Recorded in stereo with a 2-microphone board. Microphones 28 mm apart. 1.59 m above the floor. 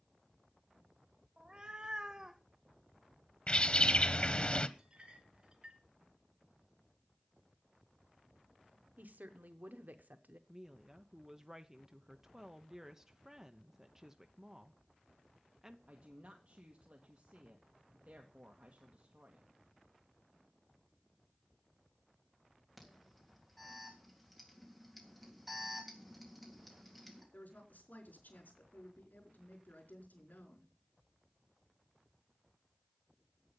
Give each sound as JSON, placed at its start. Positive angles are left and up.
{"t": 1.4, "sound": "a cat meowing", "side_deg": -35, "distance_m": 1.2}
{"t": 3.5, "sound": "a bird", "side_deg": 40, "distance_m": 0.9}
{"t": 4.8, "sound": "a clink", "side_deg": -40, "distance_m": 1.9}
{"t": 9.0, "sound": "a woman speaking", "side_deg": -80, "distance_m": 1.2}
{"t": 10.5, "sound": "a woman speaking", "side_deg": -20, "distance_m": 0.9}
{"t": 15.9, "sound": "a woman speaking", "side_deg": -55, "distance_m": 1.5}
{"t": 22.8, "sound": "an alarm", "side_deg": 0, "distance_m": 3.5}
{"t": 27.3, "sound": "a woman speaking", "side_deg": 85, "distance_m": 4.5}